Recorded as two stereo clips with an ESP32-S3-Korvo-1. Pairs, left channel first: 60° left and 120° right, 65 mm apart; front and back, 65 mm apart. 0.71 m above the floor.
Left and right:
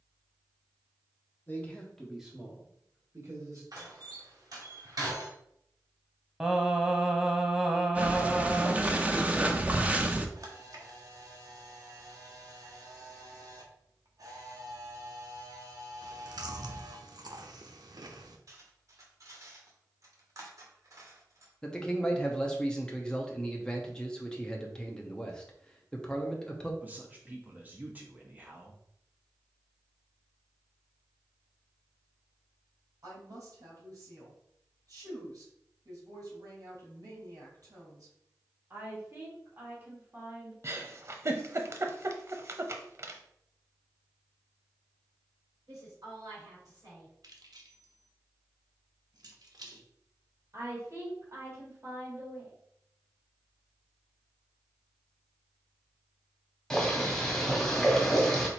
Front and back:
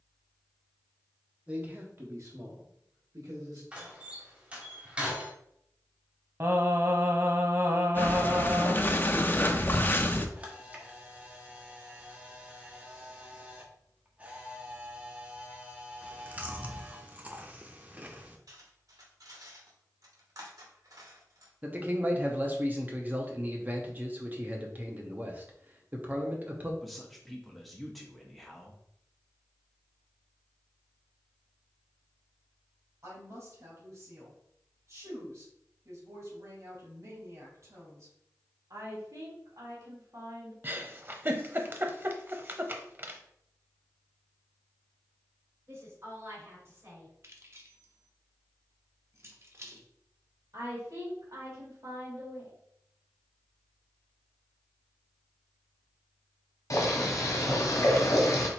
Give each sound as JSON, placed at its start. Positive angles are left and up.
{"t": 1.5, "sound": "a man speaking", "azimuth_deg": 115, "distance_m": 1.4}
{"t": 3.7, "sound": "a door slam", "azimuth_deg": -110, "distance_m": 1.5}
{"t": 6.4, "sound": "singing", "azimuth_deg": 160, "distance_m": 0.7}
{"t": 8.0, "sound": "breathing", "azimuth_deg": -50, "distance_m": 0.5}
{"t": 10.4, "sound": "a camera shutter", "azimuth_deg": -115, "distance_m": 0.9}
{"t": 16.0, "sound": "chewing", "azimuth_deg": -115, "distance_m": 0.6}
{"t": 18.5, "sound": "cutlery clinking", "azimuth_deg": -155, "distance_m": 1.1}
{"t": 21.6, "sound": "a man speaking", "azimuth_deg": 135, "distance_m": 0.7}
{"t": 26.8, "sound": "a man speaking", "azimuth_deg": -85, "distance_m": 1.0}
{"t": 33.0, "sound": "a woman speaking", "azimuth_deg": -140, "distance_m": 3.0}
{"t": 38.7, "sound": "a woman speaking", "azimuth_deg": -175, "distance_m": 2.5}
{"t": 40.6, "sound": "a giggle", "azimuth_deg": -140, "distance_m": 0.6}
{"t": 45.7, "sound": "a woman speaking", "azimuth_deg": -135, "distance_m": 2.5}
{"t": 47.2, "sound": "keys jangling", "azimuth_deg": -135, "distance_m": 0.8}
{"t": 50.5, "sound": "a woman speaking", "azimuth_deg": -165, "distance_m": 2.5}
{"t": 56.7, "sound": "boiling", "azimuth_deg": -20, "distance_m": 1.7}